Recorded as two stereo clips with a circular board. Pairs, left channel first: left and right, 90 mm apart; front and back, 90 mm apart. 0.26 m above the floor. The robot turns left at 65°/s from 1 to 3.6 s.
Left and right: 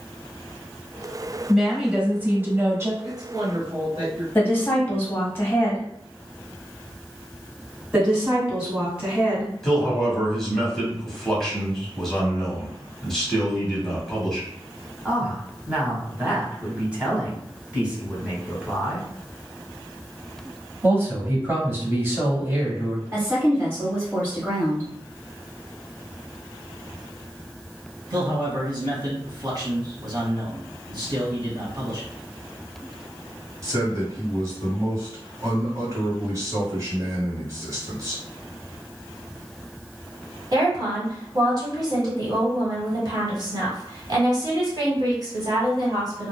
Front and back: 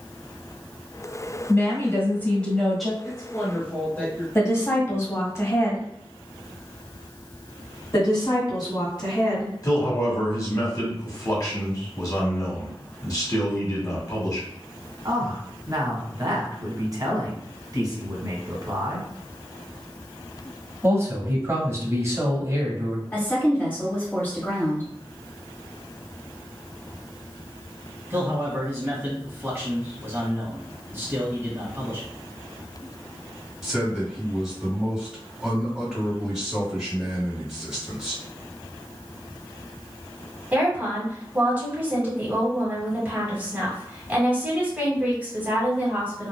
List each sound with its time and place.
1.5 s a woman speaking: straight ahead, 1.0 m; by 2.9 s 90° right, 1.0 m
3.0 s a woman speaking: 20° right, 1.1 m; by 4.2 s 55° right, 1.1 m
4.3 s a woman speaking: 40° left, 1.3 m
7.9 s a woman speaking: 15° right, 1.9 m
9.6 s a man speaking: 5° left, 1.4 m
15.1 s a man speaking: 160° right, 1.5 m
20.8 s a man speaking: 140° right, 1.2 m
23.1 s a woman speaking: 45° right, 1.6 m
28.1 s a man speaking: 115° right, 1.9 m
33.6 s a man speaking: 95° right, 1.5 m
40.5 s a woman speaking: 110° right, 1.7 m